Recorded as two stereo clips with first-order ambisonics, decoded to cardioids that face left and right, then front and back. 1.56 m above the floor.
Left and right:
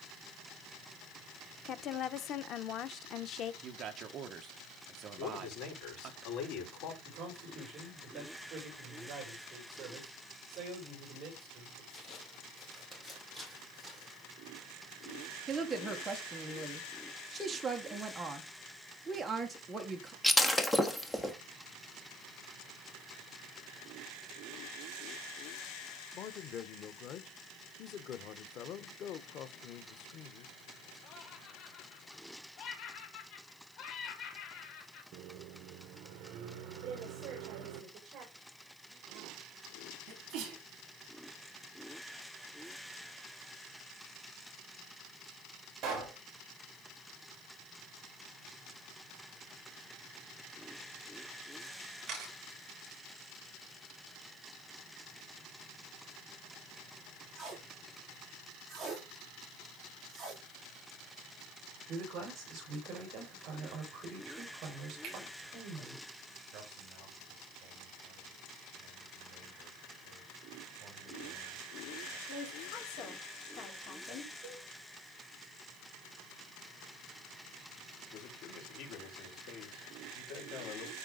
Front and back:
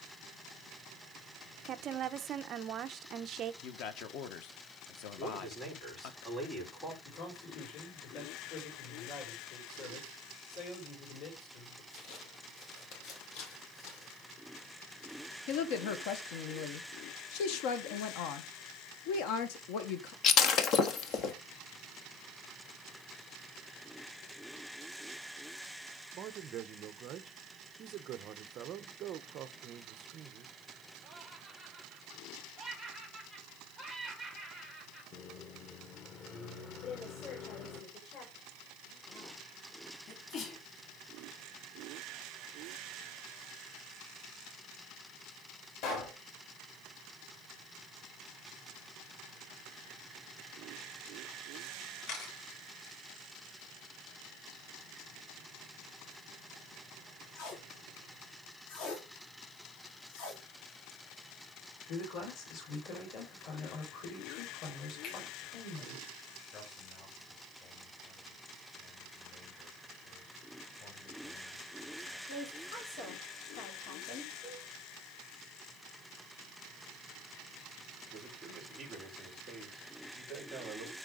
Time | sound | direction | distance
1.6 | a woman speaking | 130° left | 0.8 m
3.6 | a man speaking | 30° right | 1.2 m
5.2 | a man speaking | 80° left | 5 m
7.0 | a man speaking | 30° right | 7.5 m
11.9 | footsteps | 40° left | 3 m
15.5 | a woman speaking | 15° right | 1.4 m
20.2 | breaking glass | 10° left | 1.1 m
26.1 | a man speaking | 130° left | 0.9 m
31.0 | laughter | 75° left | 4 m
35.1 | a microwave | 55° right | 1.2 m
36.8 | a woman speaking | 35° right | 6.5 m
40.1 | a sneeze | 50° right | 4.5 m
45.8 | a pop | 35° right | 8 m
52.1 | a camera shutter | 35° right | 8 m
57.4 | tape being pulled | 15° right | 4 m
61.9 | a woman speaking | 40° right | 5.5 m
65.0 | cutlery clinking | 45° right | 7.5 m
66.5 | a man speaking | 50° right | 8.5 m
72.3 | a woman speaking | 50° left | 4 m
74.4 | a cowbell | 35° right | 8 m
78.1 | a man speaking | 80° left | 4.5 m